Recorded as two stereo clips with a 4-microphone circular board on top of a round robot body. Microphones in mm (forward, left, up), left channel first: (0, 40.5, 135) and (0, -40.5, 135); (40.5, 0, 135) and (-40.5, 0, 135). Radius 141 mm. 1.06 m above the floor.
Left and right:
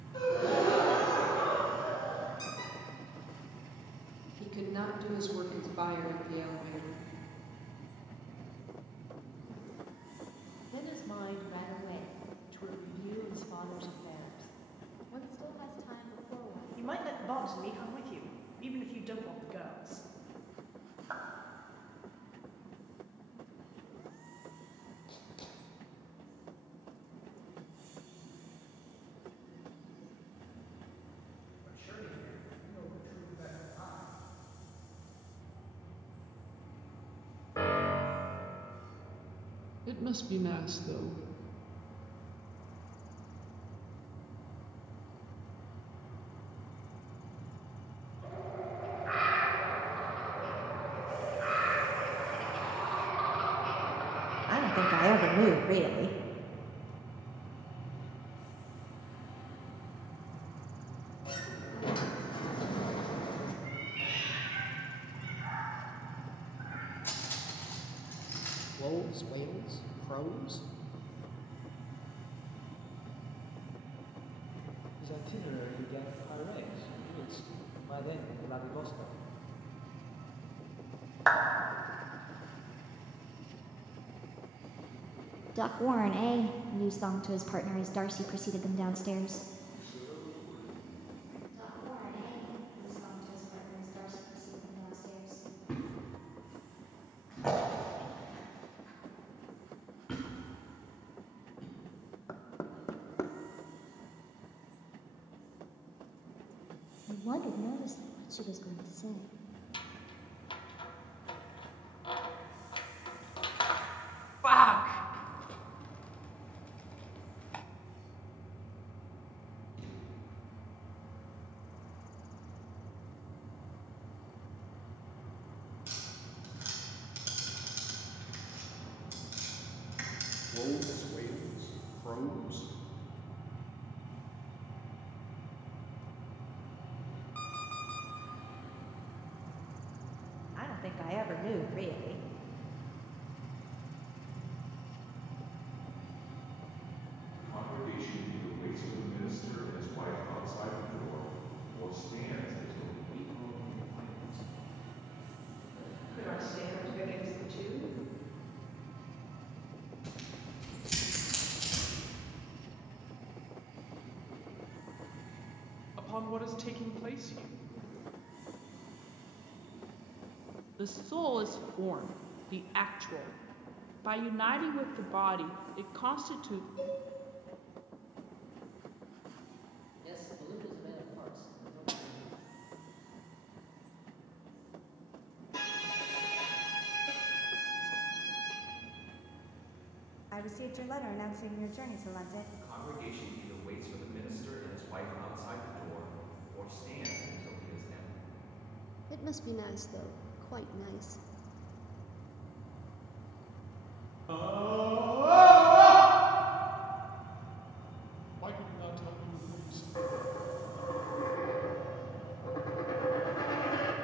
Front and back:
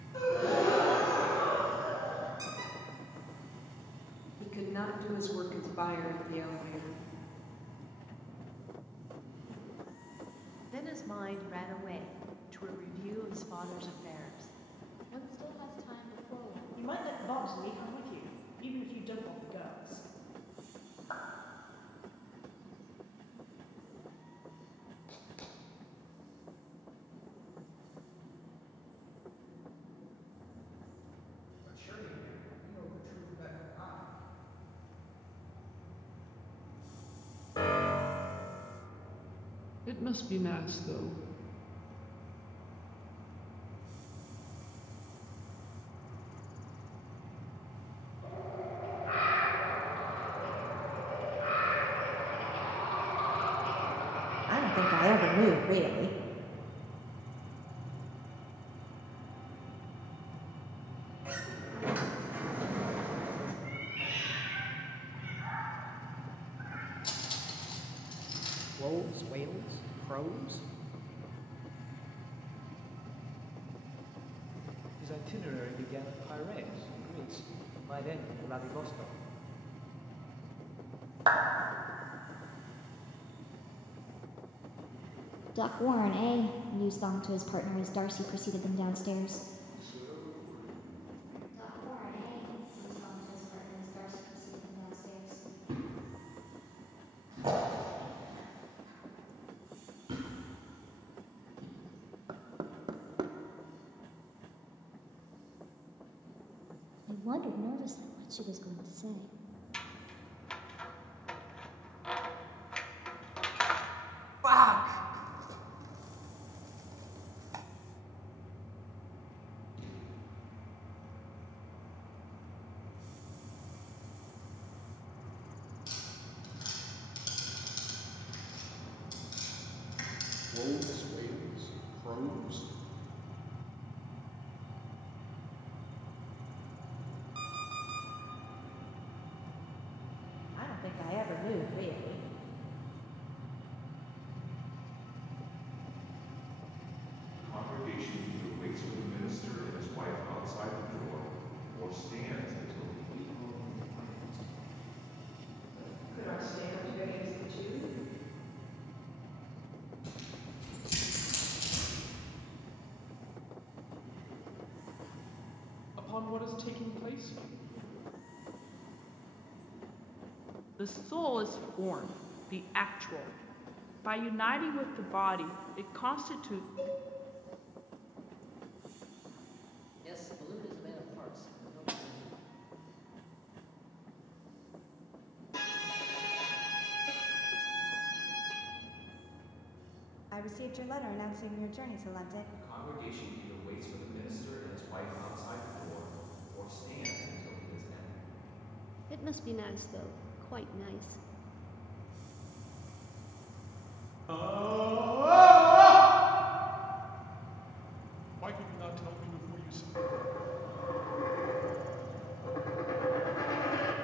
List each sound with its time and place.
0.1 s a gasp: 50° left, 2.0 m
2.4 s a squeak: 130° left, 1.9 m
4.4 s a woman speaking: 65° right, 1.9 m
10.7 s a woman speaking: 80° left, 1.3 m
15.1 s a woman speaking: 40° left, 1.5 m
16.8 s a woman speaking: 5° right, 1.4 m
21.1 s a clap: 30° right, 2.5 m
25.1 s writing: 70° left, 1.1 m
31.6 s a man speaking: 30° left, 6.5 m
37.6 s a piano: 35° left, 2 m
39.9 s a woman speaking: 70° right, 1.1 m
48.2 s a bird: 5° left, 3 m
54.5 s a woman speaking: 135° right, 0.8 m
61.2 s a sliding door: 110° left, 1.1 m
63.6 s a cat meowing: 115° right, 3 m
67.0 s cutlery clinking: 25° left, 1.4 m
68.8 s a man speaking: 110° left, 0.9 m
75.0 s a man speaking: 105° left, 1.4 m
81.3 s a clap: 175° left, 2.0 m
85.5 s a woman speaking: 10° left, 0.5 m
89.7 s a man speaking: 155° left, 4 m
91.5 s a woman speaking: 55° right, 6 m
95.7 s a thud: 175° left, 6 m
102.3 s knocking: 145° left, 0.6 m
107.1 s a woman speaking: 140° left, 1.0 m
109.7 s scissors: 80° left, 0.7 m
114.4 s a shout: 160° left, 0.9 m
119.8 s a thud: 20° right, 5 m
125.9 s tapping: 30° right, 3 m
130.5 s a man speaking: 150° left, 2 m
137.3 s an alarm clock: 160° left, 0.9 m
140.6 s a woman speaking: 5° right, 1.1 m
147.3 s a man speaking: 90° left, 5 m
153.1 s a man speaking: 15° right, 6.5 m
156.1 s a woman speaking: 5° right, 4 m
160.0 s tearing paper: 5° left, 5 m
166.0 s a woman speaking: 5° right, 1.8 m
170.8 s a woman speaking: 75° right, 0.7 m
176.8 s a cowbell: 65° left, 2.5 m
180.0 s a man speaking: 85° right, 3.5 m
181.9 s a snare drum: 110° right, 0.6 m
185.5 s a violin: 45° left, 0.6 m
190.3 s a woman speaking: 40° left, 0.9 m
192.5 s a man speaking: 25° right, 5 m
197.1 s a clink: 75° left, 0.8 m
199.1 s a woman speaking: 65° left, 0.9 m
204.3 s a scream: 105° right, 1.9 m
208.4 s a man speaking: 75° left, 1.6 m
209.9 s a dropped coin: 50° left, 0.8 m